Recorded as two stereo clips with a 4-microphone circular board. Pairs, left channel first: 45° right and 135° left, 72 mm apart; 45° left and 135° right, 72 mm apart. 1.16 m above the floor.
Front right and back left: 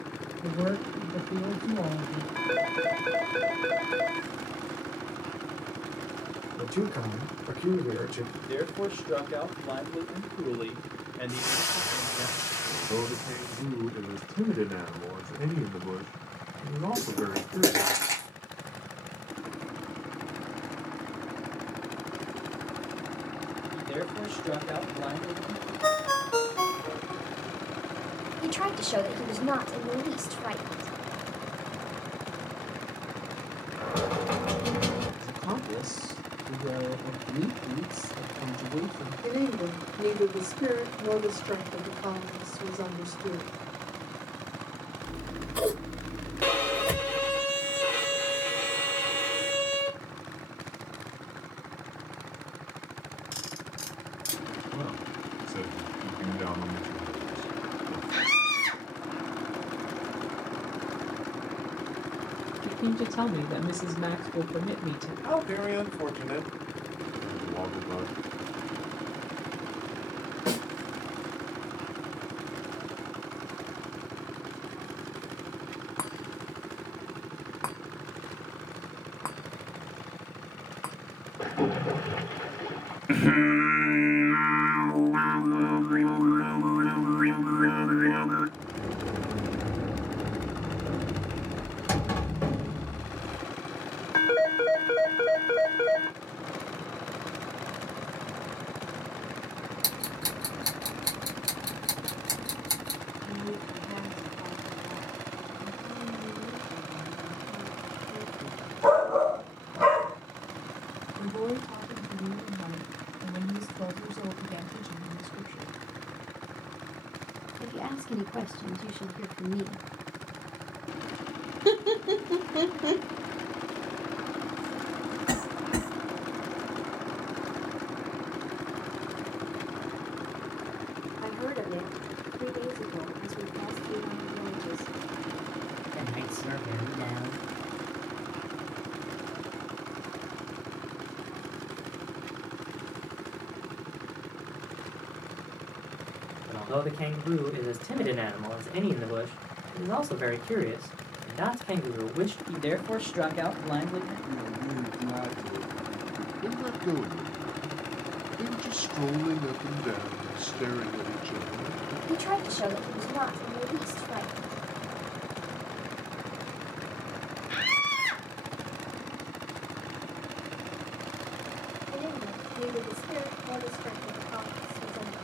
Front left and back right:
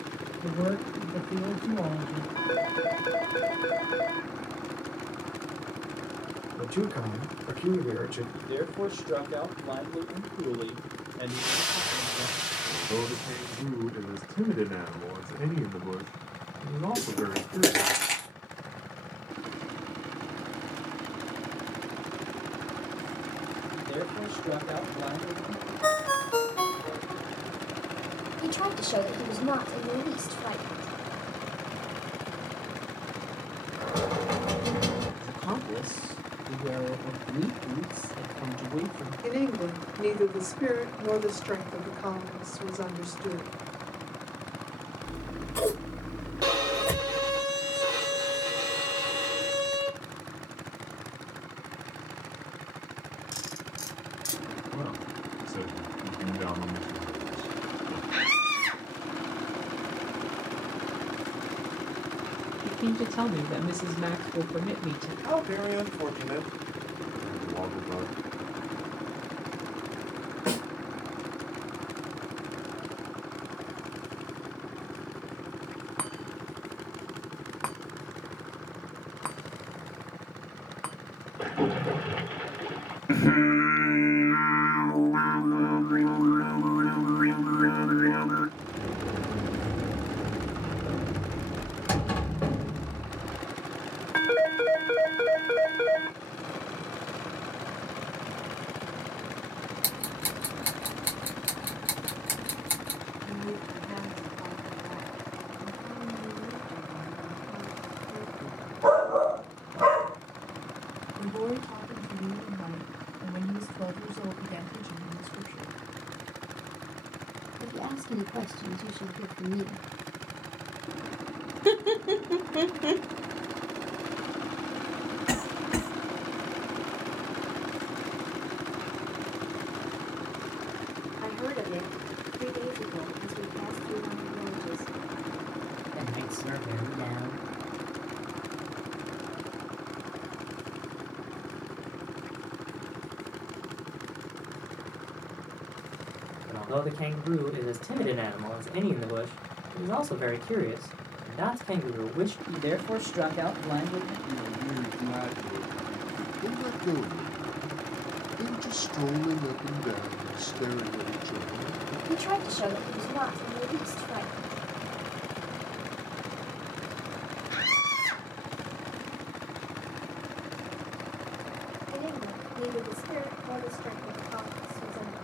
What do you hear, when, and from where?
0.4 s a woman speaking: 30° left, 1.1 m; by 2.2 s 55° right, 1.4 m
2.4 s a phone ringing: 45° left, 0.8 m
6.6 s a man speaking: 170° left, 1.6 m
8.3 s a man speaking: 115° right, 1.0 m
11.3 s a splash: 60° right, 0.7 m
12.6 s a man speaking: 170° left, 0.8 m
16.9 s a pop: 135° left, 1.0 m
23.7 s a man speaking: 140° right, 1.2 m
25.8 s a ringtone: 10° left, 0.5 m
28.4 s a woman speaking: 50° left, 0.9 m
33.8 s knocking: 155° right, 1.9 m
35.2 s a woman speaking: 155° left, 0.7 m
39.2 s a woman speaking: 130° left, 1.0 m
45.0 s scissors: 80° left, 0.8 m
46.4 s a violin: 110° right, 0.9 m
53.3 s cutlery clinking: 30° left, 1.1 m
54.7 s a man speaking: 175° right, 1.7 m
58.1 s a scream: 65° right, 1.4 m
62.6 s a woman speaking: 60° right, 0.8 m
65.2 s a man speaking: 105° right, 0.9 m
70.5 s a snare drum: 175° left, 1.6 m
76.0 s a chime: 30° right, 0.6 m
81.4 s a splash: 75° right, 1.1 m
83.1 s singing: 50° left, 0.7 m
88.6 s a sliding door: 5° right, 1.0 m
94.1 s a phone ringing: 15° right, 0.7 m
99.8 s ticking: 160° left, 0.9 m
103.2 s a woman speaking: 140° left, 1.6 m
108.8 s a shout: 150° right, 1.4 m
111.2 s a woman speaking: 170° left, 1.6 m
117.6 s a woman speaking: 120° right, 0.9 m
121.7 s laughter: 165° left, 0.5 m
125.3 s a cough: 145° left, 1.9 m
131.2 s a woman speaking: 70° right, 1.0 m
135.9 s a man speaking: 160° right, 2 m
146.5 s a man speaking: 150° right, 1.2 m
152.5 s a man speaking: 115° right, 0.7 m
154.3 s a man speaking: 130° left, 1.3 m
156.4 s a man speaking: 60° left, 0.6 m
162.1 s a woman speaking: 165° right, 2.0 m
167.5 s a scream: 20° left, 1.1 m
171.9 s a woman speaking: 165° right, 1.7 m